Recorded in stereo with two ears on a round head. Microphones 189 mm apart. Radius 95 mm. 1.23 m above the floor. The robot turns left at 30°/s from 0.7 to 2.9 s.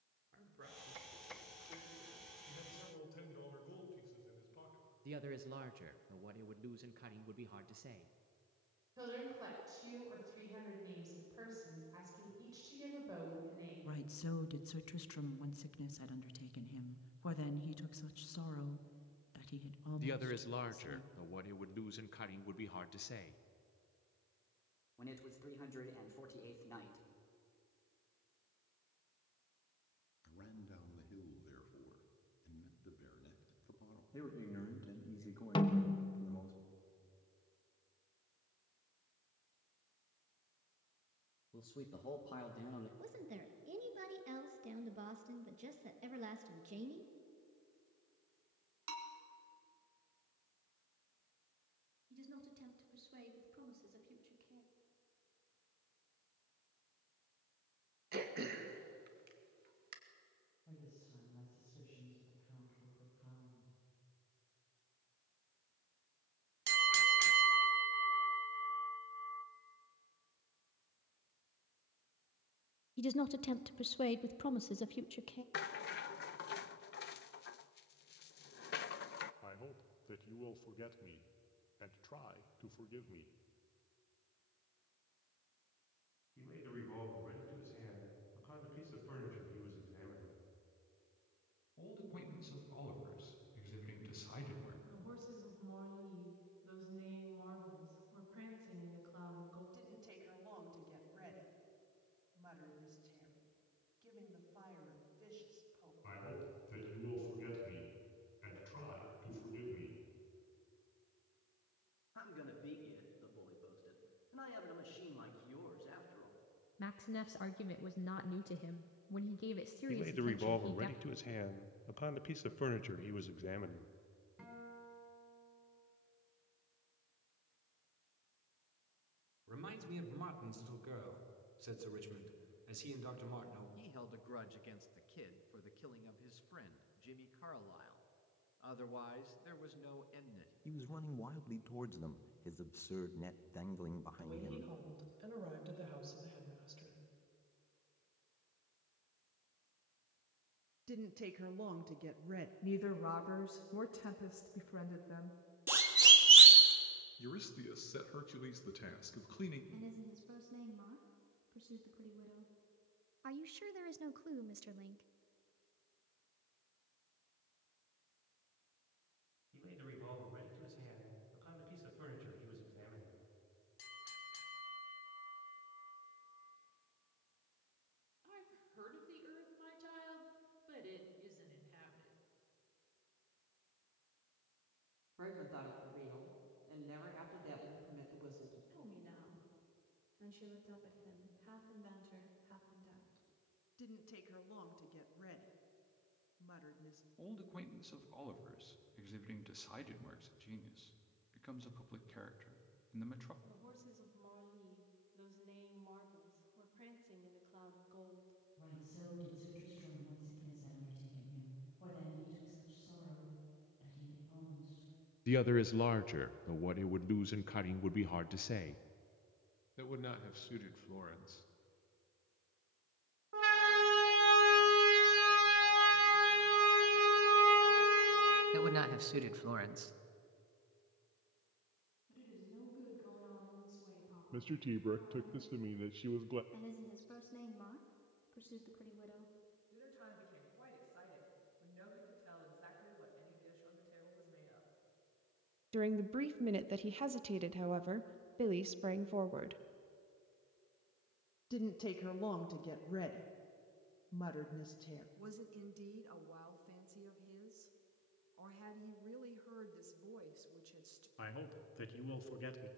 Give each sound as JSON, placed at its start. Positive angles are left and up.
{"t": 0.3, "sound": "a man speaking", "azimuth_deg": -130, "distance_m": 4.0}
{"t": 2.5, "sound": "a man speaking", "side_deg": 35, "distance_m": 6.0}
{"t": 5.0, "sound": "a man speaking", "side_deg": -45, "distance_m": 0.8}
{"t": 9.0, "sound": "a woman speaking", "side_deg": -15, "distance_m": 6.0}
{"t": 13.8, "sound": "a woman speaking", "side_deg": 70, "distance_m": 1.3}
{"t": 20.0, "sound": "a man speaking", "side_deg": 55, "distance_m": 1.0}
{"t": 25.0, "sound": "a man speaking", "side_deg": 15, "distance_m": 3.0}
{"t": 30.2, "sound": "a man speaking", "side_deg": 50, "distance_m": 2.0}
{"t": 34.1, "sound": "a man speaking", "side_deg": 15, "distance_m": 2.5}
{"t": 35.5, "sound": "a snare drum", "side_deg": 25, "distance_m": 1.2}
{"t": 41.5, "sound": "a man speaking", "side_deg": 25, "distance_m": 1.7}
{"t": 43.0, "sound": "a woman speaking", "side_deg": -35, "distance_m": 1.9}
{"t": 48.9, "sound": "a bell", "side_deg": -65, "distance_m": 2.5}
{"t": 52.1, "sound": "a woman speaking", "side_deg": -50, "distance_m": 3.5}
{"t": 58.1, "sound": "throat clearing", "side_deg": -45, "distance_m": 2.0}
{"t": 60.7, "sound": "a woman speaking", "side_deg": 15, "distance_m": 7.5}
{"t": 66.7, "sound": "a bell", "side_deg": -55, "distance_m": 1.6}
{"t": 73.0, "sound": "a woman speaking", "side_deg": 25, "distance_m": 0.8}
{"t": 75.5, "sound": "a rattle", "side_deg": 50, "distance_m": 0.6}
{"t": 79.4, "sound": "a man speaking", "side_deg": 20, "distance_m": 1.1}
{"t": 86.4, "sound": "a man speaking", "side_deg": 10, "distance_m": 9.5}
{"t": 91.8, "sound": "a man speaking", "side_deg": 45, "distance_m": 5.5}
{"t": 94.8, "sound": "a woman speaking", "side_deg": -70, "distance_m": 5.5}
{"t": 99.7, "sound": "a woman speaking", "side_deg": -20, "distance_m": 5.5}
{"t": 106.0, "sound": "a man speaking", "side_deg": 55, "distance_m": 9.5}
{"t": 112.2, "sound": "a man speaking", "side_deg": 85, "distance_m": 2.5}
{"t": 116.8, "sound": "a woman speaking", "side_deg": 55, "distance_m": 0.9}
{"t": 119.9, "sound": "a man speaking", "side_deg": 35, "distance_m": 0.9}
{"t": 124.4, "sound": "a guitar", "side_deg": -5, "distance_m": 5.0}
{"t": 129.5, "sound": "a man speaking", "side_deg": -90, "distance_m": 3.0}
{"t": 133.8, "sound": "a man speaking", "side_deg": 65, "distance_m": 1.5}
{"t": 140.7, "sound": "a man speaking", "side_deg": 10, "distance_m": 1.0}
{"t": 144.2, "sound": "a woman speaking", "side_deg": -25, "distance_m": 5.0}
{"t": 150.9, "sound": "a woman speaking", "side_deg": -40, "distance_m": 0.8}
{"t": 152.6, "sound": "a woman speaking", "side_deg": 65, "distance_m": 1.4}
{"t": 155.7, "sound": "a siren", "side_deg": -10, "distance_m": 2.5}
{"t": 157.2, "sound": "a man speaking", "side_deg": 50, "distance_m": 1.8}
{"t": 159.7, "sound": "a woman speaking", "side_deg": -80, "distance_m": 2.5}
{"t": 163.2, "sound": "a woman speaking", "side_deg": -50, "distance_m": 0.8}
{"t": 169.5, "sound": "a man speaking", "side_deg": -85, "distance_m": 7.0}
{"t": 173.8, "sound": "a bell", "side_deg": 65, "distance_m": 2.5}
{"t": 178.2, "sound": "a woman speaking", "side_deg": -40, "distance_m": 4.0}
{"t": 185.2, "sound": "a woman speaking", "side_deg": -85, "distance_m": 3.0}
{"t": 188.7, "sound": "a woman speaking", "side_deg": -40, "distance_m": 4.5}
{"t": 193.8, "sound": "a woman speaking", "side_deg": 70, "distance_m": 1.8}
{"t": 197.2, "sound": "a man speaking", "side_deg": 0, "distance_m": 2.0}
{"t": 203.4, "sound": "a woman speaking", "side_deg": -30, "distance_m": 3.5}
{"t": 208.6, "sound": "a woman speaking", "side_deg": 35, "distance_m": 9.0}
{"t": 215.3, "sound": "a man speaking", "side_deg": 45, "distance_m": 0.5}
{"t": 219.8, "sound": "a man speaking", "side_deg": 40, "distance_m": 1.4}
{"t": 223.3, "sound": "a siren", "side_deg": -60, "distance_m": 4.0}
{"t": 228.5, "sound": "a man speaking", "side_deg": -75, "distance_m": 1.2}
{"t": 232.1, "sound": "a woman speaking", "side_deg": 40, "distance_m": 7.0}
{"t": 234.3, "sound": "a man speaking", "side_deg": -25, "distance_m": 0.6}
{"t": 236.5, "sound": "a woman speaking", "side_deg": 10, "distance_m": 2.5}
{"t": 239.7, "sound": "a woman speaking", "side_deg": -80, "distance_m": 7.5}
{"t": 245.7, "sound": "a woman speaking", "side_deg": -30, "distance_m": 0.9}
{"t": 251.5, "sound": "a woman speaking", "side_deg": 20, "distance_m": 1.2}
{"t": 255.2, "sound": "a woman speaking", "side_deg": -75, "distance_m": 2.0}
{"t": 261.2, "sound": "a man speaking", "side_deg": 65, "distance_m": 2.0}